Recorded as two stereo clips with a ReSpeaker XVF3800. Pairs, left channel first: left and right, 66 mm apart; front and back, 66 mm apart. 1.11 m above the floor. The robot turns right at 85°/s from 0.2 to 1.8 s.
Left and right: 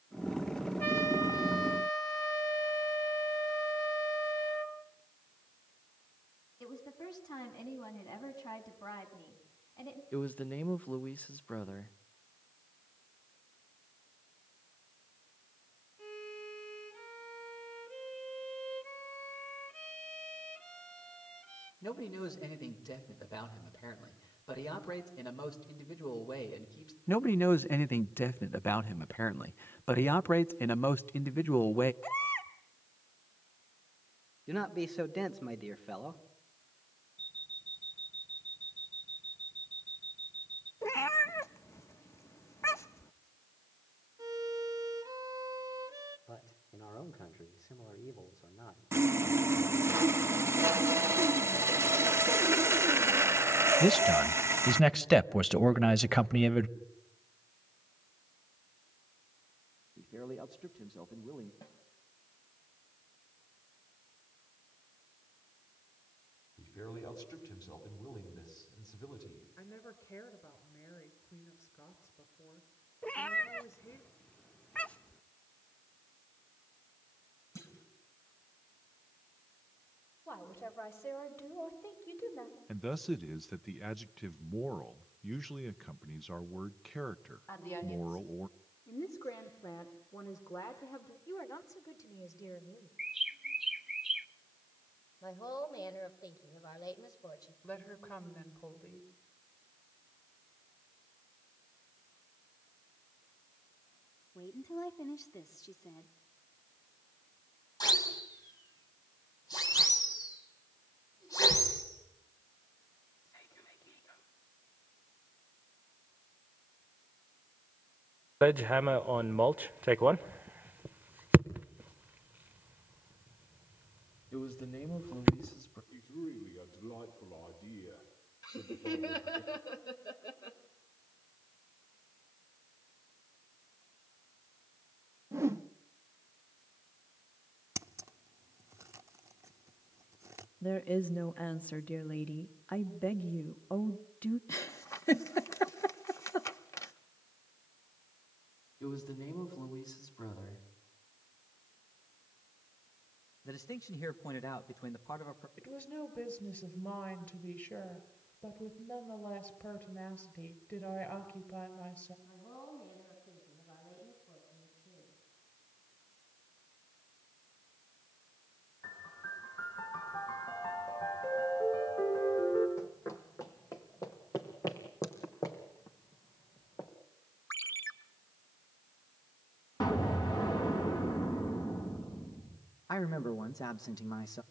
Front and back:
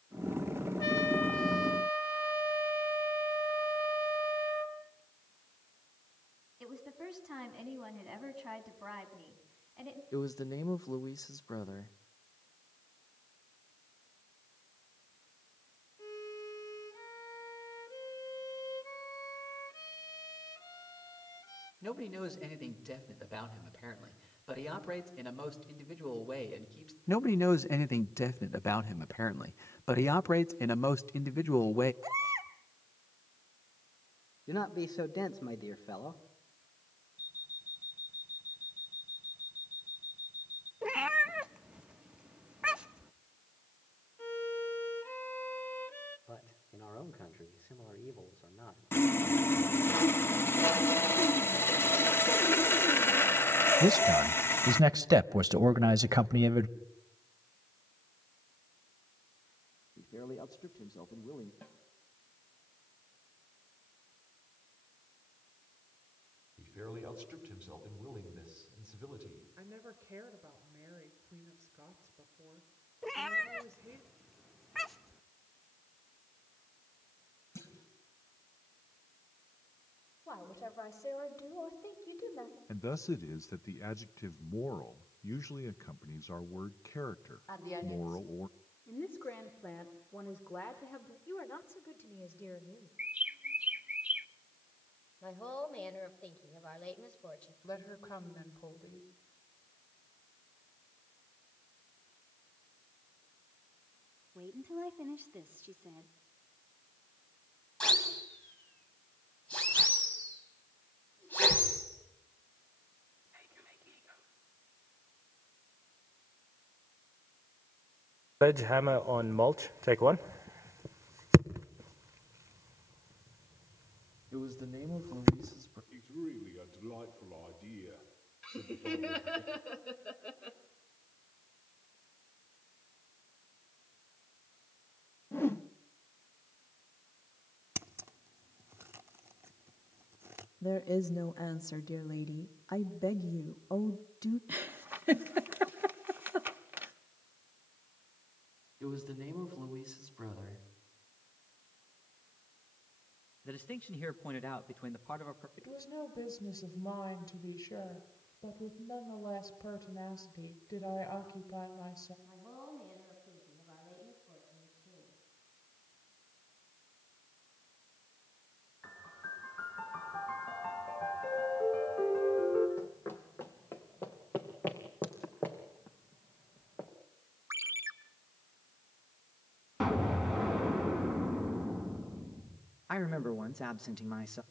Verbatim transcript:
It was the first time anyone had ever tried to bribe me, and it... It was the name of Luis's brother. Nobody knows anything definite about him, apparently, but he operates in a most individual way and keeps... Nobody knows anything definite about him, apparently, but he operates in a most individual way... Do not be so dense, my dear fellow. But in our own country, similar evils are not... This time, his next step was to organize a company of... He fairly outstripped himself in willing... He fairly outstripped himself in willingness and civility. I never cared about Mary, Queen of Scots, before. I always hated... Why, whatever I say or do or think, you do not. And thus it is that the adjective moral usually accompanies our word character, moral or... In this grand plan, one is glad to have... You are not so good to me as dear Amelia. My whole manner of thinking of our late misfortune. Let her come then, Colby. Wait until I finish this, she said. Sledgehammer on mulch. Take one. It was the name of Luis's... It's really a delightful idea. There is no answer, dear lady. I beg you. Oh, do... It was the name of Luis's brother. The distinction here pointed out between the part of a... It was no business of mine, to be sure, but with none the less pertinacity did I occupy myself. My whole manner of thinking of our late misfortune is changed. I remember once absenting myself.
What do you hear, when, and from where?
0.8 s a trumpet: 25° left, 4 m; by 4.8 s 115° left, 4 m
6.6 s a woman speaking: 100° left, 7 m
10.1 s a man speaking: 20° left, 0.8 m
16.0 s a violin: 15° left, 2 m
21.8 s a man speaking: 85° left, 5.5 m
27.1 s a man speaking: 35° left, 0.7 m
32.0 s a baby crying: 150° left, 1.5 m
34.5 s a man speaking: straight ahead, 1.9 m
37.2 s an alarm clock: 20° left, 5 m
40.8 s a cat meowing: 110° left, 0.7 m
44.2 s a violin: 60° right, 1.0 m
46.3 s a man speaking: 60° left, 3 m
48.9 s sawing: 50° right, 0.5 m
53.8 s a man speaking: 175° left, 1.0 m
60.0 s a man speaking: straight ahead, 1.7 m
61.6 s a snare drum: 70° left, 5 m
66.6 s a man speaking: 110° left, 8 m
69.6 s a woman speaking: 135° left, 5.5 m
73.0 s a cat meowing: 85° left, 0.7 m
77.5 s a clunk: 45° left, 4.5 m
80.3 s a woman speaking: 40° left, 6.5 m
82.7 s a man speaking: straight ahead, 0.9 m
87.5 s a woman speaking: 40° left, 8.5 m
88.9 s a woman speaking: 60° left, 3.5 m
91.3 s a woman speaking: 55° left, 3.5 m
93.0 s a bird: 165° right, 0.6 m
95.2 s a woman speaking: 70° left, 4.5 m
97.6 s a woman speaking: 25° left, 4.5 m
104.3 s a woman speaking: 120° left, 2.5 m
107.8 s a siren: 75° left, 8 m; by 111.8 s 60° left, 8 m
113.2 s whispering: 120° left, 2 m
118.4 s hammering: 150° right, 0.7 m
124.3 s a man speaking: 140° left, 2 m
125.9 s a man speaking: 95° left, 4 m
128.4 s laughter: 75° left, 5 m
135.3 s a whoosh: 50° right, 1.1 m
137.8 s scissors: 130° right, 0.6 m
140.6 s a woman speaking: 20° left, 1.5 m
144.5 s a giggle: 125° left, 1.1 m
148.8 s a man speaking: 105° left, 7.5 m
153.4 s a man speaking: 65° left, 1.8 m
155.6 s a woman speaking: 25° left, 5.5 m
162.2 s a woman speaking: 80° left, 10 m
168.8 s a piano: 75° left, 7 m
172.8 s running footsteps: 50° left, 3.5 m; by 176.9 s 65° left, 5 m
177.5 s a ringtone: 140° left, 1.5 m
179.8 s an explosion: 90° left, 5 m
182.9 s a man speaking: 80° left, 1.7 m